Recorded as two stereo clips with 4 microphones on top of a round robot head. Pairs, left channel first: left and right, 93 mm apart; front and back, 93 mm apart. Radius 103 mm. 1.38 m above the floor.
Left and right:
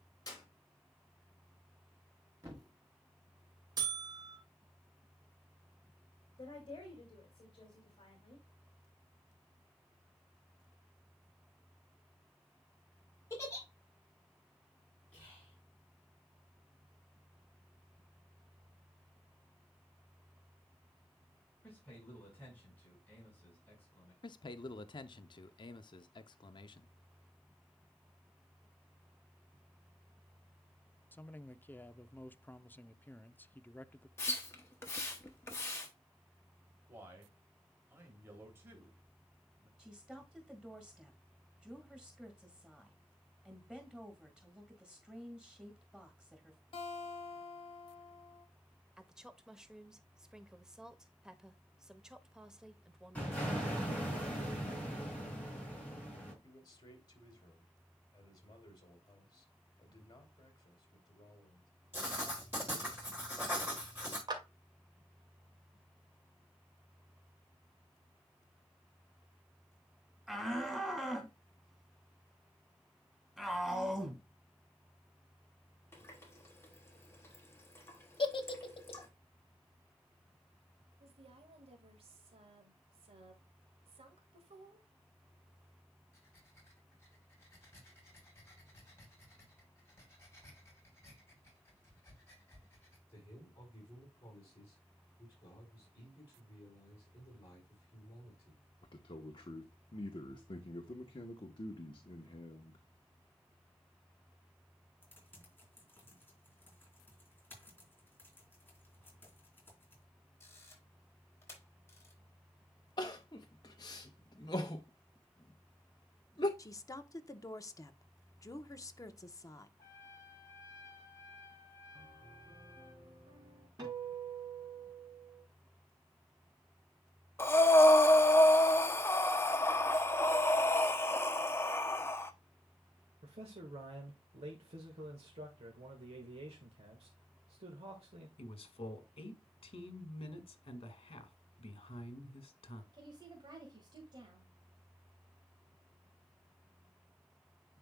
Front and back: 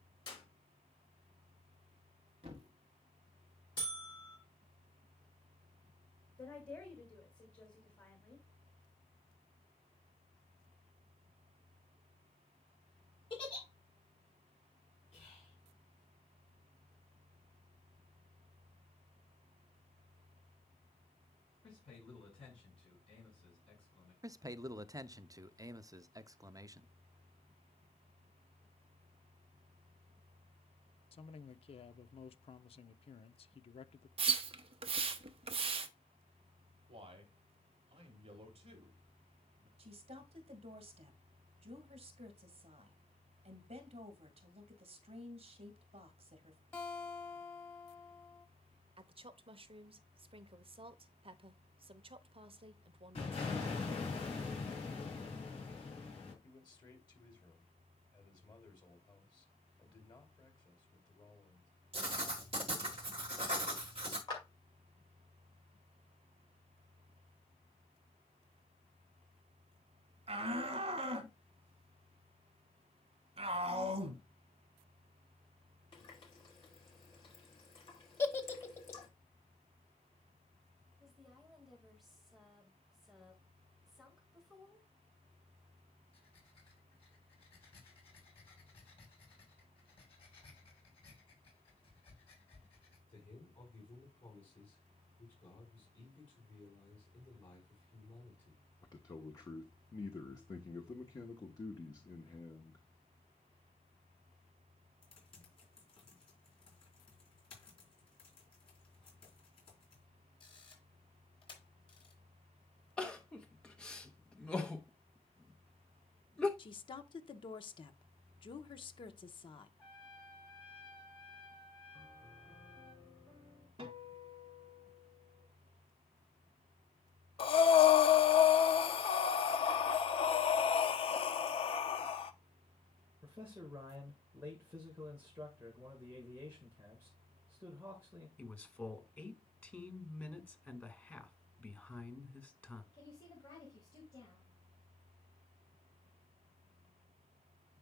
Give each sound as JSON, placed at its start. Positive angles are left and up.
{"t": 0.3, "sound": "a clap", "azimuth_deg": 40, "distance_m": 5.5}
{"t": 2.4, "sound": "a thud", "azimuth_deg": -155, "distance_m": 1.0}
{"t": 3.8, "sound": "a buzzer", "azimuth_deg": -50, "distance_m": 3.0}
{"t": 6.4, "sound": "a woman speaking", "azimuth_deg": 50, "distance_m": 2.5}
{"t": 13.3, "sound": "a giggle", "azimuth_deg": 35, "distance_m": 3.0}
{"t": 15.1, "sound": "whispering", "azimuth_deg": 10, "distance_m": 4.0}
{"t": 21.6, "sound": "a man speaking", "azimuth_deg": 15, "distance_m": 5.0}
{"t": 24.2, "sound": "a man speaking", "azimuth_deg": 125, "distance_m": 0.5}
{"t": 31.1, "sound": "a man speaking", "azimuth_deg": 20, "distance_m": 0.6}
{"t": 34.2, "sound": "a splash", "azimuth_deg": 160, "distance_m": 0.6}
{"t": 36.9, "sound": "a man speaking", "azimuth_deg": -160, "distance_m": 1.6}
{"t": 39.8, "sound": "a woman speaking", "azimuth_deg": -175, "distance_m": 1.8}
{"t": 46.7, "sound": "a guitar", "azimuth_deg": 65, "distance_m": 2.0}
{"t": 49.0, "sound": "a woman speaking", "azimuth_deg": -175, "distance_m": 0.8}
{"t": 53.1, "sound": "an explosion", "azimuth_deg": 15, "distance_m": 5.5}
{"t": 56.4, "sound": "a man speaking", "azimuth_deg": 45, "distance_m": 3.0}
{"t": 61.9, "sound": "writing", "azimuth_deg": -165, "distance_m": 1.4}
{"t": 64.3, "sound": "a clap", "azimuth_deg": -50, "distance_m": 2.0}
{"t": 70.3, "sound": "a shout", "azimuth_deg": -175, "distance_m": 1.9}
{"t": 75.9, "sound": "a running tap", "azimuth_deg": 25, "distance_m": 2.0}
{"t": 78.2, "sound": "a giggle", "azimuth_deg": 65, "distance_m": 1.3}
{"t": 81.0, "sound": "a woman speaking", "azimuth_deg": -90, "distance_m": 1.9}
{"t": 86.1, "sound": "breathing", "azimuth_deg": 30, "distance_m": 6.5}
{"t": 93.1, "sound": "a man speaking", "azimuth_deg": 35, "distance_m": 4.0}
{"t": 98.8, "sound": "a man speaking", "azimuth_deg": 50, "distance_m": 1.0}
{"t": 105.0, "sound": "typing on a keyboard", "azimuth_deg": 20, "distance_m": 4.0}
{"t": 110.4, "sound": "a camera shutter", "azimuth_deg": 30, "distance_m": 3.5}
{"t": 113.0, "sound": "crying", "azimuth_deg": 75, "distance_m": 0.6}
{"t": 116.6, "sound": "a woman speaking", "azimuth_deg": 35, "distance_m": 0.9}
{"t": 119.8, "sound": "a trumpet", "azimuth_deg": 35, "distance_m": 2.5}
{"t": 121.9, "sound": "a piano", "azimuth_deg": -60, "distance_m": 3.0}
{"t": 123.8, "sound": "a guitar", "azimuth_deg": -140, "distance_m": 3.0}
{"t": 127.4, "sound": "breathing", "azimuth_deg": 25, "distance_m": 0.7}
{"t": 133.2, "sound": "a man speaking", "azimuth_deg": -110, "distance_m": 1.6}
{"t": 138.4, "sound": "a man speaking", "azimuth_deg": 75, "distance_m": 1.8}
{"t": 142.9, "sound": "a woman speaking", "azimuth_deg": -50, "distance_m": 1.8}